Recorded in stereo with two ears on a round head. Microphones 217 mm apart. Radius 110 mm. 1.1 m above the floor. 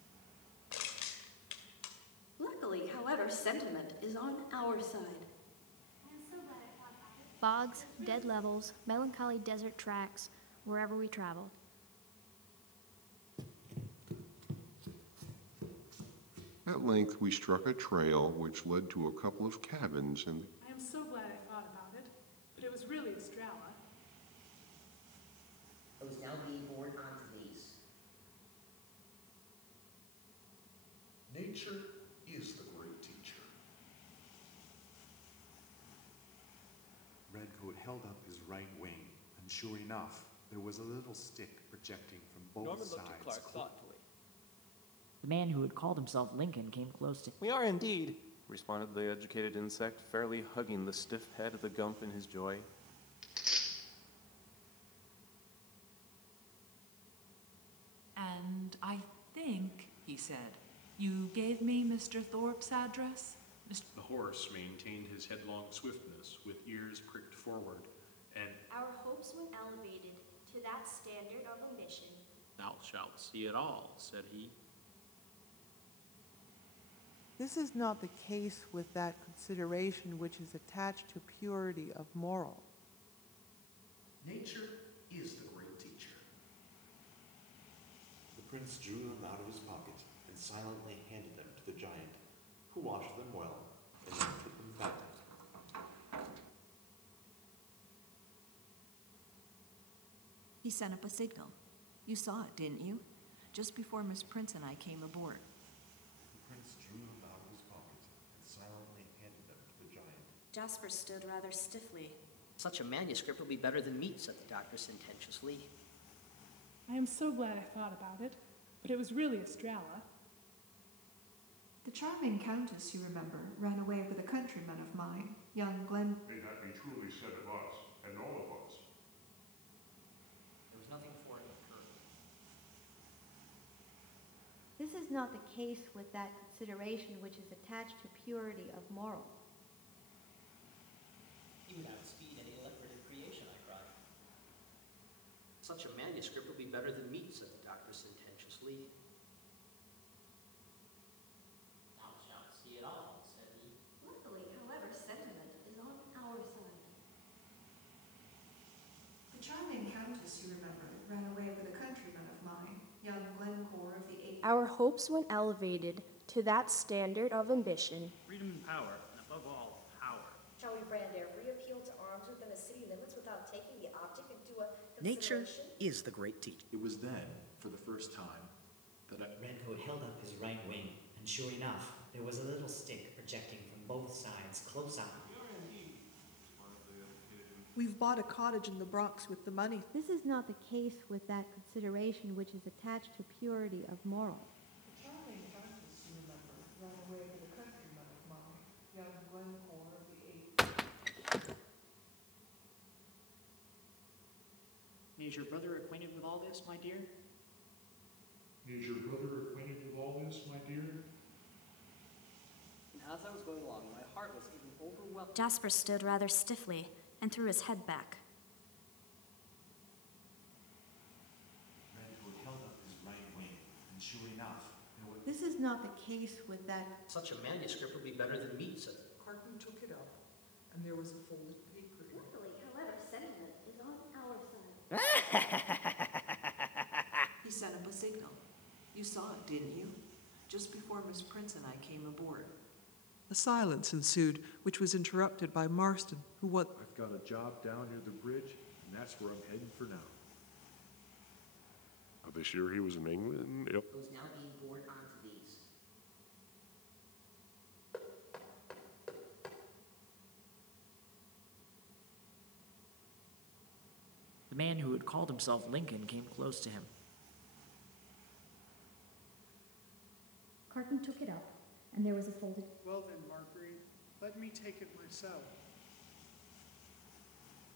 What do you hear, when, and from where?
0.7 s crushing: 85° left, 2.5 m
2.4 s a woman speaking: 65° left (ahead or behind), 3.5 m
6.0 s a woman speaking: 80° right, 10 m
7.4 s a woman speaking: 55° right (ahead or behind), 0.6 m
13.4 s running footsteps: 15° right (ahead or behind), 1.6 m; by 16.5 s 75° right (ahead or behind), 5 m
16.7 s a man speaking: 85° right, 0.9 m
20.6 s a woman speaking: 60° left (ahead or behind), 3.5 m
26.0 s a man speaking: 15° right (ahead or behind), 5 m
31.3 s a man speaking: 30° left (ahead or behind), 6 m
37.3 s a man speaking: 15° left (ahead or behind), 2 m
42.6 s a man speaking: 25° left (ahead or behind), 1.4 m
45.2 s a man speaking: 75° right (ahead or behind), 0.6 m
47.4 s a man speaking: 15° left (ahead or behind), 0.8 m
53.2 s tearing paper: 5° right (ahead or behind), 3 m
58.2 s a woman speaking: 70° right (ahead or behind), 1.7 m
63.9 s a man speaking: 75° left (ahead or behind), 2.5 m
68.7 s a woman speaking: 75° right (ahead or behind), 3.5 m
72.6 s a man speaking: 60° right (ahead or behind), 1.3 m
77.4 s a woman speaking: 10° left (ahead or behind), 0.6 m
84.2 s a man speaking: 60° left (ahead or behind), 8.5 m
88.4 s a man speaking: 30° right (ahead or behind), 4 m
93.9 s a cupboard door: 75° right (ahead or behind), 1.0 m
100.6 s a woman speaking: 75° right (ahead or behind), 0.9 m
106.3 s a man speaking: 35° right (ahead or behind), 4.5 m
110.5 s a woman speaking: 45° left (ahead or behind), 2.5 m
112.6 s a man speaking: 75° left (ahead or behind), 1.5 m
116.9 s a woman speaking: 30° right (ahead or behind), 1.5 m
121.8 s a woman speaking: 70° right (ahead or behind), 1.7 m
126.3 s a man speaking: 20° right (ahead or behind), 7.5 m
130.7 s a man speaking: 85° right, 4.5 m
134.8 s a woman speaking: 5° right (ahead or behind), 2 m
141.7 s a man speaking: 25° right (ahead or behind), 5.5 m
145.6 s a man speaking: 85° right, 3.5 m
152.0 s a man speaking: 20° right (ahead or behind), 9 m
154.0 s a woman speaking: 55° right (ahead or behind), 9 m
159.3 s a woman speaking: 55° right (ahead or behind), 8.5 m
164.4 s a woman speaking: 15° right (ahead or behind), 0.6 m
168.3 s a man speaking: 50° left (ahead or behind), 1.6 m
170.6 s a woman speaking: 35° left (ahead or behind), 5 m
175.0 s a man speaking: 55° right (ahead or behind), 0.8 m
176.7 s a man speaking: 60° right (ahead or behind), 3 m
179.4 s a man speaking: 30° right (ahead or behind), 5.5 m
185.2 s a man speaking: 55° right (ahead or behind), 8 m
187.8 s a woman speaking: 45° left (ahead or behind), 1.3 m
189.9 s a woman speaking: 45° right (ahead or behind), 0.5 m
194.8 s a woman speaking: 15° right (ahead or behind), 5.5 m
200.6 s a squeak: centre (ahead or behind), 0.6 m
205.2 s a man speaking: 70° left (ahead or behind), 2.5 m
208.6 s a man speaking: 50° right (ahead or behind), 9 m
212.9 s a man speaking: 5° left (ahead or behind), 3.5 m
215.3 s a woman speaking: 55° left (ahead or behind), 1.0 m
221.9 s a man speaking: 20° left (ahead or behind), 8 m
225.3 s a woman speaking: 50° right (ahead or behind), 2.5 m
227.1 s a man speaking: 80° left, 5 m
229.2 s a woman speaking: 55° left (ahead or behind), 5 m
232.1 s a woman speaking: 50° left (ahead or behind), 4 m
234.9 s laughter: 5° left (ahead or behind), 0.7 m
237.4 s a woman speaking: 80° right, 3 m
243.3 s a woman speaking: 55° left (ahead or behind), 0.6 m
246.8 s a man speaking: 70° left (ahead or behind), 1.4 m
252.2 s a man speaking: 65° left (ahead or behind), 0.5 m
253.9 s a man speaking: 70° right (ahead or behind), 10 m
257.9 s knocking: 5° left (ahead or behind), 4 m
264.5 s a man speaking: 55° right (ahead or behind), 0.9 m
270.7 s a woman speaking: 45° right (ahead or behind), 1.7 m
272.8 s a man speaking: 40° left (ahead or behind), 2.5 m